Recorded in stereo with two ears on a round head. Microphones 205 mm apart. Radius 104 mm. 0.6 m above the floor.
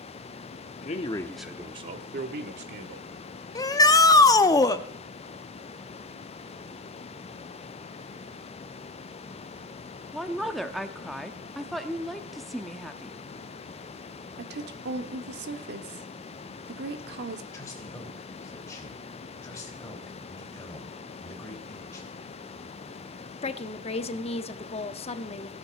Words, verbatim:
At any rate, he said to himself, there will be no scandal. No! Why, Mother, I cried. I thought you liked to see me happy. I touched only the surface. The great cause... Trust the oak, said she. Trust the oak, the elm, and the great beech. Breaking the brazen knees of the bull suddenly with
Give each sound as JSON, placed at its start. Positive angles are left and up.
{"t": 0.8, "sound": "a man speaking", "side_deg": 35, "distance_m": 1.0}
{"t": 3.5, "sound": "a shout", "side_deg": 15, "distance_m": 0.7}
{"t": 10.1, "sound": "a woman speaking", "side_deg": 0, "distance_m": 0.9}
{"t": 14.4, "sound": "a woman speaking", "side_deg": -50, "distance_m": 1.3}
{"t": 17.5, "sound": "a man speaking", "side_deg": 10, "distance_m": 3.0}
{"t": 23.4, "sound": "a woman speaking", "side_deg": 30, "distance_m": 0.9}